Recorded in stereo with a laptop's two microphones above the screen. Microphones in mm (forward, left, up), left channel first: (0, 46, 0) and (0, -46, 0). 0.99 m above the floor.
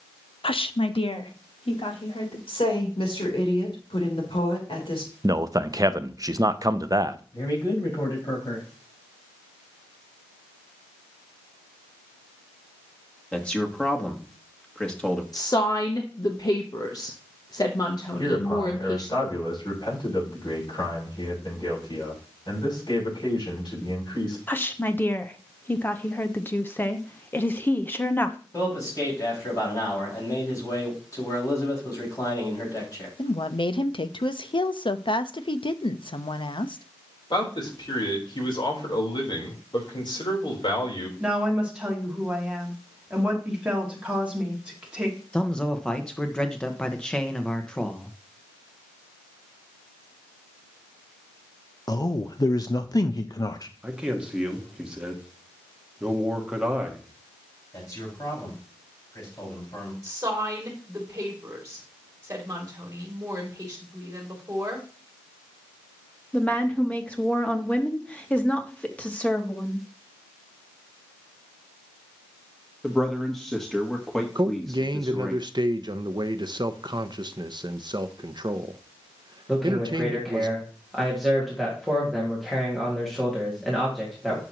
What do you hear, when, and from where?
0.4 s a woman speaking: 75° left (ahead or behind), 0.5 m; by 2.4 s 85° left, 2.5 m
2.5 s a woman speaking: 80° left, 3.5 m
5.2 s a man speaking: 40° right (ahead or behind), 0.5 m
7.3 s a man speaking: 50° left (ahead or behind), 5.5 m
13.3 s a man speaking: 10° left (ahead or behind), 2 m
15.3 s a woman speaking: 45° left (ahead or behind), 0.9 m
18.2 s a man speaking: 55° left (ahead or behind), 6 m
24.5 s a woman speaking: 20° left (ahead or behind), 0.7 m
28.5 s a man speaking: 40° left (ahead or behind), 5.5 m
33.2 s a woman speaking: 65° left (ahead or behind), 0.8 m
37.3 s a man speaking: 60° left (ahead or behind), 3.5 m
41.2 s a woman speaking: 10° right (ahead or behind), 2 m
45.3 s a man speaking: 10° left (ahead or behind), 1.0 m
51.9 s a man speaking: 45° left (ahead or behind), 0.6 m
53.8 s a man speaking: 10° right (ahead or behind), 1.3 m
57.7 s a man speaking: 40° left (ahead or behind), 5.5 m
60.0 s a woman speaking: 30° right (ahead or behind), 2.5 m
66.3 s a woman speaking: 15° left (ahead or behind), 1.7 m
72.8 s a man speaking: 5° left (ahead or behind), 1.3 m
74.3 s a man speaking: 55° right (ahead or behind), 0.6 m
79.5 s a man speaking: centre (ahead or behind), 1.8 m